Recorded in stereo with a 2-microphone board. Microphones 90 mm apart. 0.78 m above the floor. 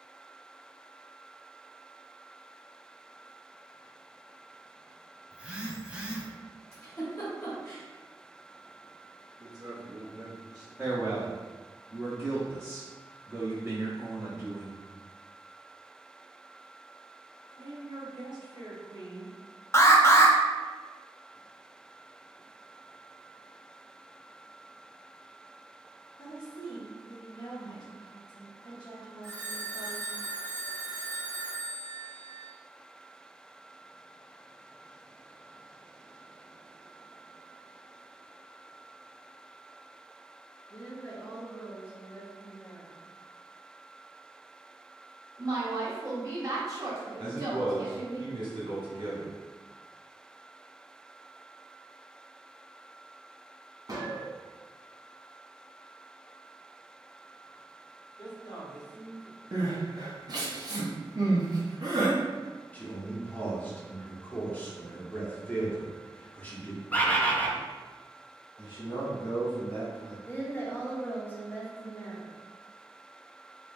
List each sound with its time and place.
5.3 s a phone buzzing: 10° right (ahead or behind), 0.6 m
6.7 s a giggle: 30° left (ahead or behind), 1.8 m
9.4 s a man speaking: 40° right (ahead or behind), 1.3 m
10.8 s a man speaking: 25° right (ahead or behind), 1.8 m
17.6 s a woman speaking: 55° right (ahead or behind), 1.3 m
19.7 s an alarm: 30° left (ahead or behind), 0.5 m
26.2 s a woman speaking: 45° left (ahead or behind), 0.9 m
29.2 s a phone ringing: 35° right (ahead or behind), 1.0 m
40.7 s a woman speaking: 30° left (ahead or behind), 1.1 m
45.4 s a woman speaking: 35° right (ahead or behind), 1.5 m
47.2 s a man speaking: 65° right (ahead or behind), 1.8 m
53.9 s a gunshot: 40° right (ahead or behind), 0.9 m
58.2 s a man speaking: 50° left (ahead or behind), 1.7 m
59.5 s crying: 45° right (ahead or behind), 1.0 m
62.7 s a man speaking: 15° left (ahead or behind), 1.2 m
66.9 s a bird: 20° left (ahead or behind), 0.6 m
68.6 s a man speaking: 55° left (ahead or behind), 1.7 m
70.2 s a woman speaking: 20° left (ahead or behind), 1.0 m